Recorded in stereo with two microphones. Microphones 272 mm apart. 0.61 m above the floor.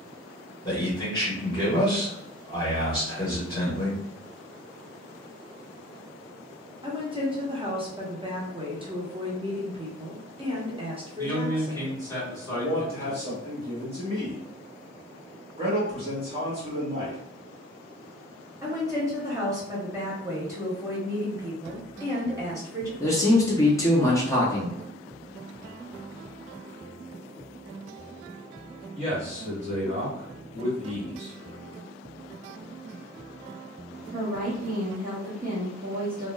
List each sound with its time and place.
0.6 s a man speaking: 20° left (ahead or behind), 1.2 m
6.8 s a woman speaking: 20° right (ahead or behind), 0.8 m
11.2 s a man speaking: 10° left (ahead or behind), 1.9 m
12.5 s a man speaking: 20° right (ahead or behind), 1.8 m
18.6 s a woman speaking: 10° right (ahead or behind), 0.9 m
23.0 s a man speaking: 10° left (ahead or behind), 0.6 m
28.9 s a man speaking: 25° right (ahead or behind), 1.7 m
34.1 s a woman speaking: 30° right (ahead or behind), 0.7 m